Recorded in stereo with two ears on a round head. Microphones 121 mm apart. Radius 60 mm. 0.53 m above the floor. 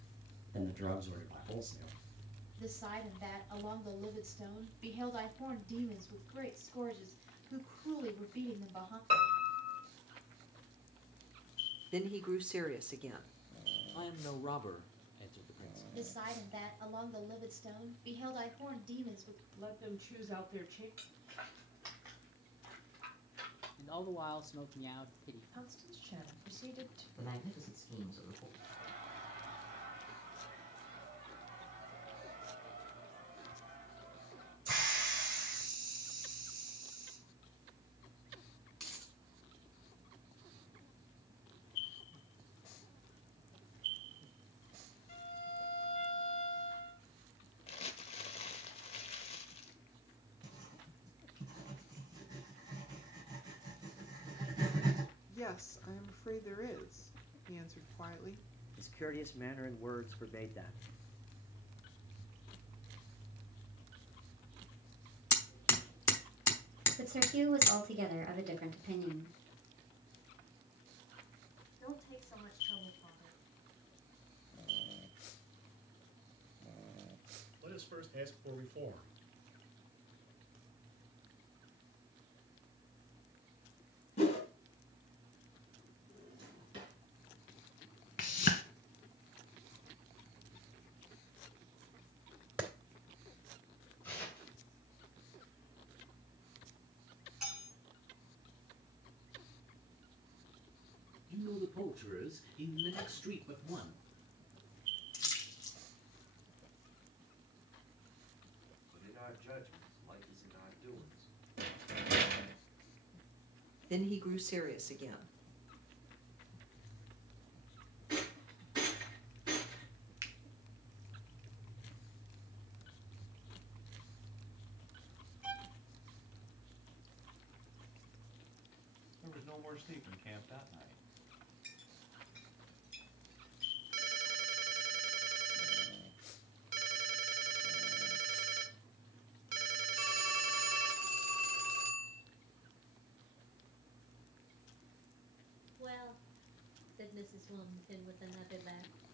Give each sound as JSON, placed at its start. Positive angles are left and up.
{"t": 0.5, "sound": "a man speaking", "side_deg": -60, "distance_m": 3.5}
{"t": 2.6, "sound": "a woman speaking", "side_deg": -15, "distance_m": 5.0}
{"t": 9.1, "sound": "a piano", "side_deg": -40, "distance_m": 3.0}
{"t": 11.9, "sound": "a woman speaking", "side_deg": -10, "distance_m": 1.0}
{"t": 13.9, "sound": "a man speaking", "side_deg": 35, "distance_m": 0.9}
{"t": 15.9, "sound": "a woman speaking", "side_deg": -40, "distance_m": 3.0}
{"t": 19.6, "sound": "a woman speaking", "side_deg": -25, "distance_m": 3.0}
{"t": 21.0, "sound": "footsteps", "side_deg": -20, "distance_m": 3.5}
{"t": 23.8, "sound": "a man speaking", "side_deg": 25, "distance_m": 0.7}
{"t": 25.5, "sound": "a woman speaking", "side_deg": -30, "distance_m": 2.0}
{"t": 27.2, "sound": "a man speaking", "side_deg": 15, "distance_m": 2.5}
{"t": 28.6, "sound": "laughter", "side_deg": -45, "distance_m": 4.5}
{"t": 34.7, "sound": "a hiss", "side_deg": -35, "distance_m": 6.5}
{"t": 38.8, "sound": "a dropped coin", "side_deg": 0, "distance_m": 2.5}
{"t": 45.1, "sound": "a violin", "side_deg": 50, "distance_m": 2.5}
{"t": 47.7, "sound": "crumpling", "side_deg": 45, "distance_m": 1.0}
{"t": 50.4, "sound": "writing", "side_deg": -30, "distance_m": 3.0}
{"t": 55.3, "sound": "a woman speaking", "side_deg": 20, "distance_m": 0.9}
{"t": 58.8, "sound": "a man speaking", "side_deg": 15, "distance_m": 0.7}
{"t": 65.3, "sound": "hammering", "side_deg": 15, "distance_m": 1.0}
{"t": 67.0, "sound": "a woman speaking", "side_deg": -60, "distance_m": 2.0}
{"t": 71.8, "sound": "a woman speaking", "side_deg": 25, "distance_m": 2.0}
{"t": 77.6, "sound": "a man speaking", "side_deg": -65, "distance_m": 2.0}
{"t": 84.2, "sound": "a whoosh", "side_deg": 50, "distance_m": 1.9}
{"t": 86.1, "sound": "a drawer", "side_deg": -35, "distance_m": 3.5}
{"t": 88.2, "sound": "a whoosh", "side_deg": 60, "distance_m": 1.3}
{"t": 92.6, "sound": "a clap", "side_deg": -15, "distance_m": 2.5}
{"t": 94.0, "sound": "tearing paper", "side_deg": 10, "distance_m": 2.5}
{"t": 97.4, "sound": "cutlery clinking", "side_deg": -5, "distance_m": 3.5}
{"t": 101.3, "sound": "a man speaking", "side_deg": -20, "distance_m": 5.0}
{"t": 102.9, "sound": "a microwave", "side_deg": 10, "distance_m": 2.0}
{"t": 105.1, "sound": "a splash", "side_deg": 25, "distance_m": 1.4}
{"t": 108.9, "sound": "a man speaking", "side_deg": -20, "distance_m": 4.5}
{"t": 111.6, "sound": "a rattle", "side_deg": -70, "distance_m": 1.7}
{"t": 113.9, "sound": "a woman speaking", "side_deg": -55, "distance_m": 1.6}
{"t": 118.1, "sound": "a rattle", "side_deg": -30, "distance_m": 6.0}
{"t": 120.2, "sound": "a finger snap", "side_deg": -20, "distance_m": 1.4}
{"t": 125.4, "sound": "a violin", "side_deg": -10, "distance_m": 0.5}
{"t": 129.2, "sound": "a man speaking", "side_deg": -5, "distance_m": 3.5}
{"t": 131.6, "sound": "a clink", "side_deg": -10, "distance_m": 4.5}
{"t": 133.9, "sound": "a ringtone", "side_deg": -55, "distance_m": 1.1}
{"t": 139.9, "sound": "a phone ringing", "side_deg": -50, "distance_m": 4.5}
{"t": 145.8, "sound": "a woman speaking", "side_deg": -65, "distance_m": 1.5}